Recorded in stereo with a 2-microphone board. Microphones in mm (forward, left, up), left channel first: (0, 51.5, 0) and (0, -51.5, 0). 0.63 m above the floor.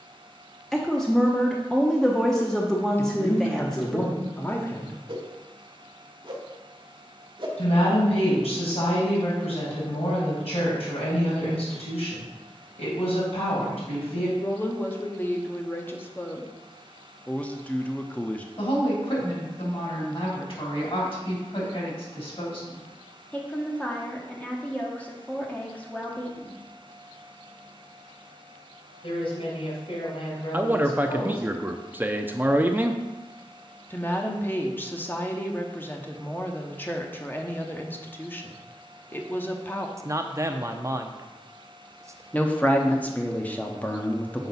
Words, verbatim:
Echoes murmured, only the voices of the ones if who you advanced. Had the ones I've had. To Madame Page, society represented more than the church or any other institution. It was a power to be feared. Roland was relieved with Rachel's phone. Or was it due to a collision? The whole equipment of the modern laboratory ought to be put at its disposal. Take from the fire and add the yolks of four eggs well beaten. There is many a fair land I wonder if I could meet your group, say, tomorrow evening? To Madame Page, society represented more than the church or any other institution. It was a power. It's not them I mind. No fragments merely shall burn with the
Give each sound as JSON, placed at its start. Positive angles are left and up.
{"t": 0.7, "sound": "a woman speaking", "side_deg": 5, "distance_m": 0.8}
{"t": 3.0, "sound": "a man speaking", "side_deg": 20, "distance_m": 1.0}
{"t": 5.1, "sound": "a whoosh", "side_deg": -50, "distance_m": 1.4}
{"t": 7.6, "sound": "a woman speaking", "side_deg": 75, "distance_m": 3.0}
{"t": 14.4, "sound": "a woman speaking", "side_deg": 20, "distance_m": 0.8}
{"t": 17.3, "sound": "a man speaking", "side_deg": 15, "distance_m": 0.5}
{"t": 18.6, "sound": "a woman speaking", "side_deg": 60, "distance_m": 3.0}
{"t": 23.3, "sound": "a woman speaking", "side_deg": 15, "distance_m": 1.2}
{"t": 29.0, "sound": "a woman speaking", "side_deg": 65, "distance_m": 2.5}
{"t": 30.5, "sound": "a man speaking", "side_deg": -15, "distance_m": 0.5}
{"t": 33.9, "sound": "a woman speaking", "side_deg": 20, "distance_m": 0.8}
{"t": 40.0, "sound": "a man speaking", "side_deg": -30, "distance_m": 0.5}
{"t": 42.3, "sound": "a man speaking", "side_deg": 15, "distance_m": 0.8}